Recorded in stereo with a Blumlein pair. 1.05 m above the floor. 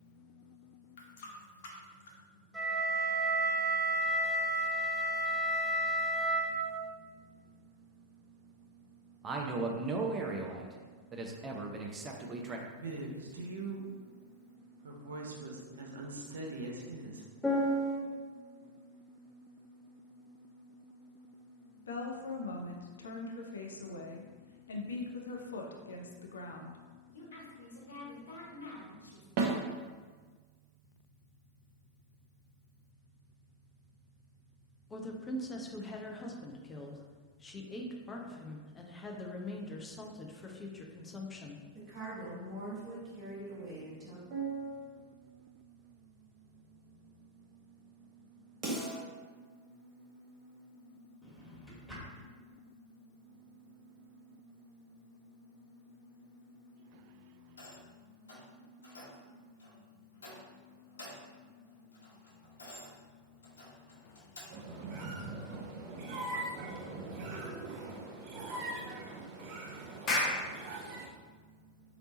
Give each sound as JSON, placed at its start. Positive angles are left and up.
{"t": 1.0, "sound": "a running tap", "azimuth_deg": 55, "distance_m": 0.7}
{"t": 2.5, "sound": "a flute", "azimuth_deg": -5, "distance_m": 0.8}
{"t": 9.2, "sound": "a man speaking", "azimuth_deg": -20, "distance_m": 0.5}
{"t": 12.7, "sound": "a woman speaking", "azimuth_deg": -65, "distance_m": 0.7}
{"t": 17.4, "sound": "a piano", "azimuth_deg": 10, "distance_m": 0.7}
{"t": 21.9, "sound": "a woman speaking", "azimuth_deg": 65, "distance_m": 0.5}
{"t": 27.1, "sound": "a woman speaking", "azimuth_deg": 65, "distance_m": 1.3}
{"t": 29.4, "sound": "a snare drum", "azimuth_deg": -45, "distance_m": 0.6}
{"t": 34.9, "sound": "a woman speaking", "azimuth_deg": 20, "distance_m": 0.7}
{"t": 41.8, "sound": "a woman speaking", "azimuth_deg": -35, "distance_m": 1.7}
{"t": 44.3, "sound": "a piano", "azimuth_deg": -40, "distance_m": 0.8}
{"t": 48.6, "sound": "a snare drum", "azimuth_deg": -30, "distance_m": 1.6}
{"t": 51.2, "sound": "a drawer", "azimuth_deg": 0, "distance_m": 1.6}
{"t": 57.6, "sound": "a rattle", "azimuth_deg": 70, "distance_m": 0.8}
{"t": 64.5, "sound": "a squeak", "azimuth_deg": -45, "distance_m": 0.6}
{"t": 70.1, "sound": "a clap", "azimuth_deg": 30, "distance_m": 1.0}